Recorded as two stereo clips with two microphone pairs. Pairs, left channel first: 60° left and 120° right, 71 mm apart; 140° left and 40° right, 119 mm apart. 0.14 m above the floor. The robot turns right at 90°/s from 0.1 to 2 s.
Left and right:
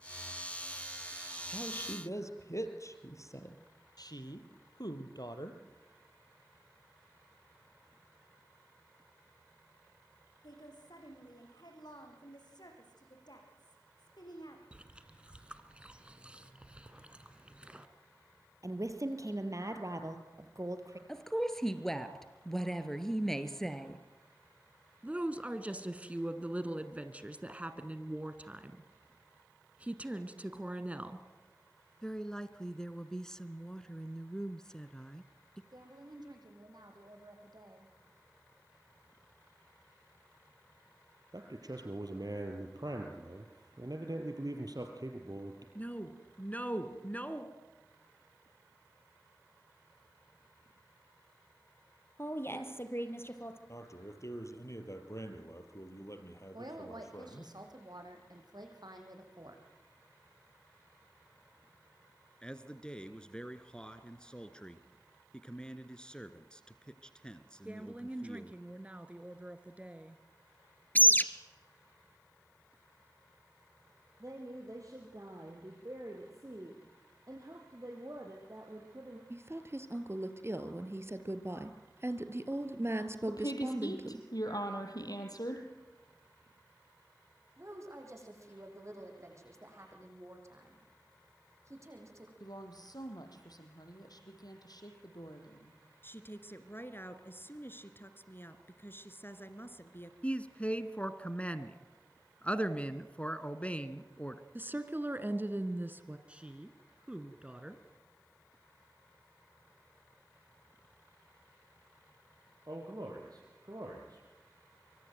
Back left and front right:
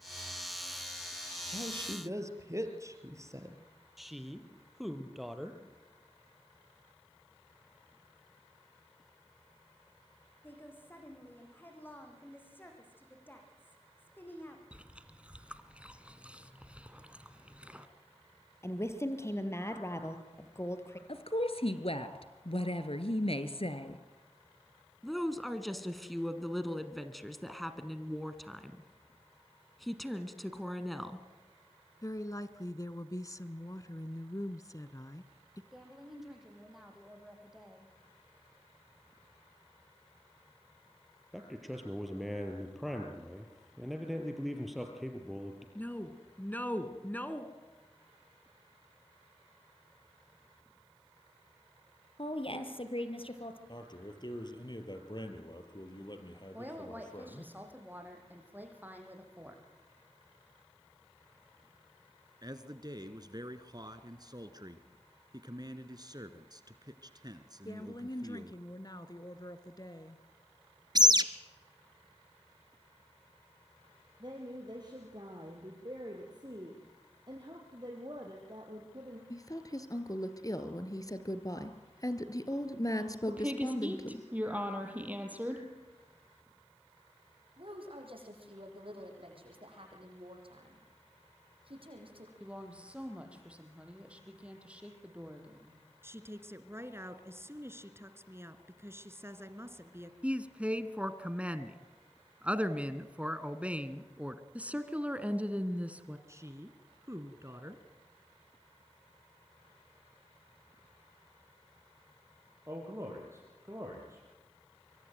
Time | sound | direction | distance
1.5 | a woman speaking | 25° right | 3 m
4.0 | a woman speaking | 50° left | 3 m
10.4 | a woman speaking | 65° left | 7 m
14.7 | chewing | 95° right | 1.7 m
18.6 | a woman speaking | 155° right | 3 m
21.1 | a woman speaking | 140° left | 1.9 m
25.0 | a woman speaking | 130° right | 1.4 m
32.0 | a woman speaking | 130° left | 1.2 m
35.7 | a woman speaking | 125° right | 6 m
41.3 | a man speaking | 130° right | 2.5 m
45.8 | a woman speaking | 85° left | 1.7 m
52.2 | a woman speaking | 105° left | 3.5 m
53.7 | a man speaking | 95° left | 3.5 m
56.5 | a woman speaking | 115° right | 5 m
62.4 | a man speaking | 15° right | 1.4 m
67.7 | a woman speaking | 175° left | 1.6 m
71.0 | a bird | straight ahead | 1.1 m
74.2 | a woman speaking | 90° right | 4 m
79.3 | a woman speaking | 165° right | 2.5 m
83.3 | a woman speaking | 35° left | 3.5 m
87.6 | a woman speaking | 80° right | 7.5 m
92.4 | a woman speaking | 40° left | 4.5 m
96.0 | a woman speaking | 15° left | 1.9 m
100.2 | a man speaking | 20° left | 1.3 m
104.5 | a woman speaking | 105° right | 1.7 m
106.3 | a woman speaking | 70° right | 1.6 m
112.7 | a man speaking | 105° right | 5 m